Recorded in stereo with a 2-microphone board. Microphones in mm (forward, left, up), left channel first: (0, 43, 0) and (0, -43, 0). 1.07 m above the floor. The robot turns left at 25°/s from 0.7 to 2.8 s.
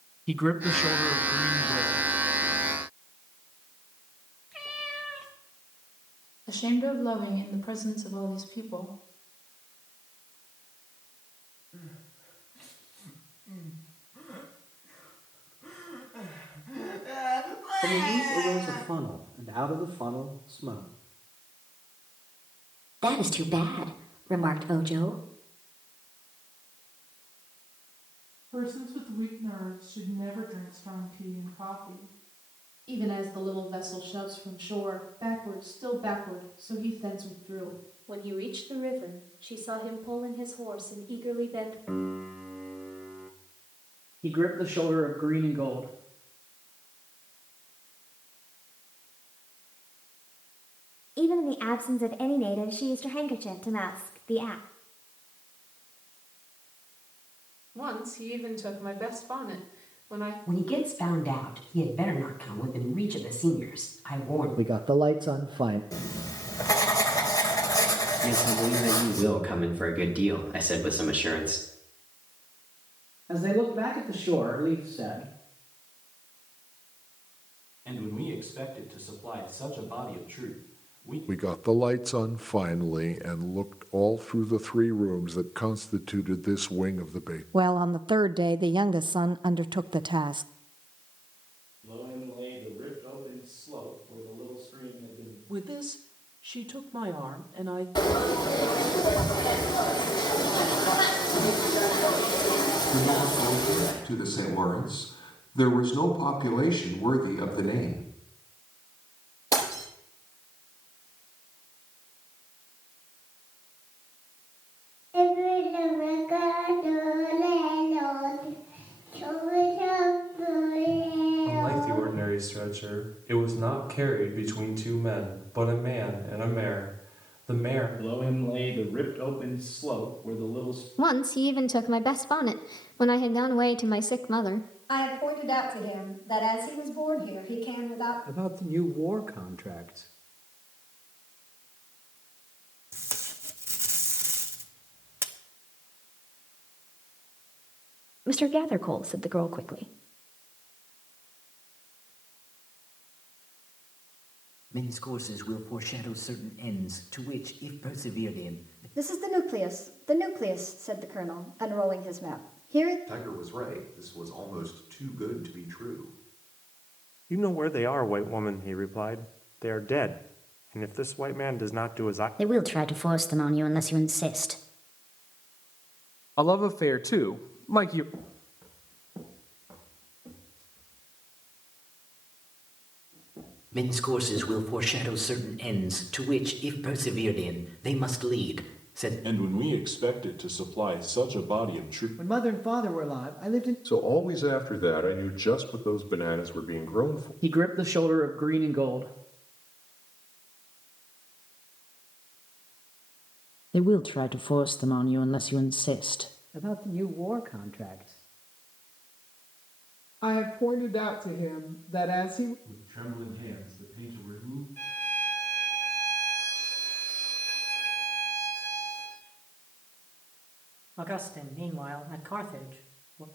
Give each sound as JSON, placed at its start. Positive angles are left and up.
{"t": 0.3, "sound": "a man speaking", "azimuth_deg": 175, "distance_m": 1.5}
{"t": 4.5, "sound": "a cat meowing", "side_deg": -5, "distance_m": 3.0}
{"t": 6.5, "sound": "a woman speaking", "side_deg": 50, "distance_m": 4.0}
{"t": 11.7, "sound": "crying", "side_deg": 5, "distance_m": 6.5}
{"t": 17.8, "sound": "a man speaking", "side_deg": -70, "distance_m": 2.5}
{"t": 23.0, "sound": "a woman speaking", "side_deg": -65, "distance_m": 3.0}
{"t": 28.5, "sound": "a woman speaking", "side_deg": -75, "distance_m": 10.0}
{"t": 32.9, "sound": "a woman speaking", "side_deg": -65, "distance_m": 8.0}
{"t": 38.1, "sound": "a woman speaking", "side_deg": -70, "distance_m": 4.5}
{"t": 41.9, "sound": "a piano", "side_deg": -10, "distance_m": 1.5}
{"t": 44.2, "sound": "a man speaking", "side_deg": -40, "distance_m": 2.0}
{"t": 51.2, "sound": "a woman speaking", "side_deg": 20, "distance_m": 1.3}
{"t": 57.8, "sound": "a woman speaking", "side_deg": -40, "distance_m": 4.5}
{"t": 60.5, "sound": "a woman speaking", "side_deg": 15, "distance_m": 7.5}
{"t": 64.6, "sound": "a man speaking", "side_deg": -65, "distance_m": 0.8}
{"t": 65.9, "sound": "writing", "side_deg": 40, "distance_m": 3.0}
{"t": 68.2, "sound": "a man speaking", "side_deg": -20, "distance_m": 3.0}
{"t": 73.3, "sound": "a man speaking", "side_deg": -45, "distance_m": 3.5}
{"t": 77.8, "sound": "a man speaking", "side_deg": -25, "distance_m": 7.0}
{"t": 81.3, "sound": "a man speaking", "side_deg": 0, "distance_m": 0.6}
{"t": 87.5, "sound": "a woman speaking", "side_deg": -70, "distance_m": 0.6}
{"t": 91.8, "sound": "a man speaking", "side_deg": -85, "distance_m": 9.0}
{"t": 95.5, "sound": "a woman speaking", "side_deg": -65, "distance_m": 2.5}
{"t": 98.0, "sound": "frying", "side_deg": 60, "distance_m": 5.0}
{"t": 102.9, "sound": "a man speaking", "side_deg": 75, "distance_m": 6.5}
{"t": 109.5, "sound": "breaking glass", "side_deg": 40, "distance_m": 7.5}
{"t": 115.1, "sound": "singing", "side_deg": -25, "distance_m": 7.0}
{"t": 121.5, "sound": "a man speaking", "side_deg": -40, "distance_m": 5.0}
{"t": 128.0, "sound": "a man speaking", "side_deg": 15, "distance_m": 3.0}
{"t": 131.0, "sound": "a woman speaking", "side_deg": 55, "distance_m": 0.9}
{"t": 134.9, "sound": "a woman speaking", "side_deg": 70, "distance_m": 6.0}
{"t": 138.3, "sound": "a man speaking", "side_deg": -35, "distance_m": 1.1}
{"t": 142.9, "sound": "tape being pulled", "side_deg": -30, "distance_m": 1.1}
{"t": 148.3, "sound": "a woman speaking", "side_deg": -10, "distance_m": 0.9}
{"t": 154.7, "sound": "a man speaking", "side_deg": 35, "distance_m": 2.0}
{"t": 159.0, "sound": "a woman speaking", "side_deg": -35, "distance_m": 1.9}
{"t": 163.1, "sound": "a man speaking", "side_deg": -40, "distance_m": 5.5}
{"t": 167.3, "sound": "a man speaking", "side_deg": 30, "distance_m": 0.8}
{"t": 172.4, "sound": "a woman speaking", "side_deg": -5, "distance_m": 1.3}
{"t": 176.4, "sound": "a man speaking", "side_deg": 40, "distance_m": 0.6}
{"t": 178.1, "sound": "footsteps", "side_deg": -40, "distance_m": 5.0}
{"t": 183.7, "sound": "a man speaking", "side_deg": -5, "distance_m": 3.0}
{"t": 189.2, "sound": "a man speaking", "side_deg": -70, "distance_m": 2.5}
{"t": 192.2, "sound": "a man speaking", "side_deg": -10, "distance_m": 1.3}
{"t": 193.8, "sound": "a man speaking", "side_deg": 55, "distance_m": 1.8}
{"t": 197.4, "sound": "a man speaking", "side_deg": -40, "distance_m": 0.9}
{"t": 203.7, "sound": "a woman speaking", "side_deg": 80, "distance_m": 0.5}
{"t": 206.5, "sound": "a man speaking", "side_deg": -20, "distance_m": 1.0}
{"t": 210.2, "sound": "a woman speaking", "side_deg": 75, "distance_m": 1.2}
{"t": 212.7, "sound": "a man speaking", "side_deg": -70, "distance_m": 8.0}
{"t": 214.8, "sound": "a violin", "side_deg": 25, "distance_m": 3.0}
{"t": 221.0, "sound": "a man speaking", "side_deg": -25, "distance_m": 2.5}